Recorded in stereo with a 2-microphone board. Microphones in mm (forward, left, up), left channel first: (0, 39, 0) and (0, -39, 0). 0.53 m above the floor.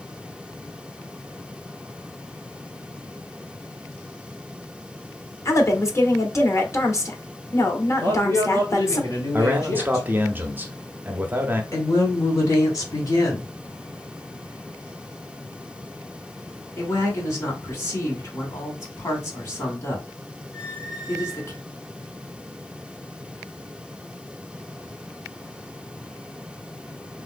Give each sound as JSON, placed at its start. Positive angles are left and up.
{"t": 5.5, "sound": "a woman speaking", "side_deg": 40, "distance_m": 0.8}
{"t": 8.0, "sound": "a man speaking", "side_deg": 45, "distance_m": 2.5}
{"t": 9.3, "sound": "a man speaking", "side_deg": -25, "distance_m": 0.6}
{"t": 11.7, "sound": "a woman speaking", "side_deg": 50, "distance_m": 2.0}
{"t": 16.8, "sound": "a man speaking", "side_deg": 45, "distance_m": 1.9}
{"t": 20.5, "sound": "a squeak", "side_deg": 40, "distance_m": 1.7}